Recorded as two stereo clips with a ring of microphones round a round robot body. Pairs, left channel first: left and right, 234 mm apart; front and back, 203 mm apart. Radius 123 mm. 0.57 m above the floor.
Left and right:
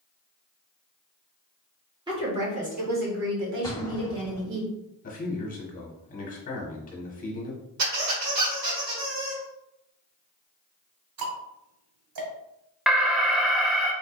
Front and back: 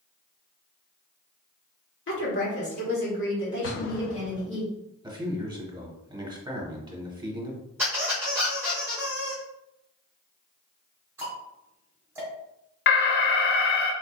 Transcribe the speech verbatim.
After breakfast, it was agreed that they should meet again in the evening. A few years ago, an experiment in the feeding of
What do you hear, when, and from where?
2.1 s a woman speaking: 20° right, 1.6 m; by 4.6 s 65° right, 2.5 m
3.6 s an explosion: 15° left, 0.7 m
5.0 s a man speaking: 120° left, 1.2 m
7.8 s a squeak: 100° right, 1.6 m
11.2 s ticking: 100° right, 1.1 m
12.9 s an alarm: straight ahead, 0.6 m